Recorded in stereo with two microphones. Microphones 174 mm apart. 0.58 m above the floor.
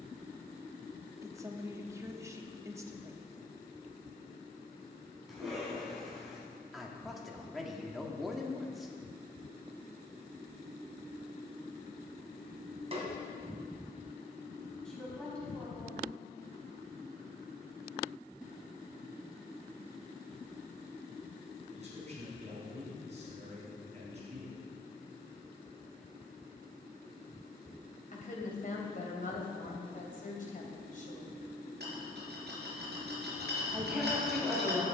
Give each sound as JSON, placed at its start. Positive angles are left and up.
{"t": 1.2, "sound": "a woman speaking", "side_deg": -15, "distance_m": 1.0}
{"t": 5.3, "sound": "a cough", "side_deg": 0, "distance_m": 5.5}
{"t": 6.7, "sound": "a man speaking", "side_deg": 0, "distance_m": 1.4}
{"t": 12.9, "sound": "a snare drum", "side_deg": -35, "distance_m": 3.0}
{"t": 14.8, "sound": "a woman speaking", "side_deg": 5, "distance_m": 4.0}
{"t": 21.7, "sound": "a man speaking", "side_deg": -40, "distance_m": 5.0}
{"t": 28.1, "sound": "a woman speaking", "side_deg": 50, "distance_m": 2.5}
{"t": 31.8, "sound": "a rattle", "side_deg": -75, "distance_m": 3.5}
{"t": 33.7, "sound": "a woman speaking", "side_deg": 0, "distance_m": 3.5}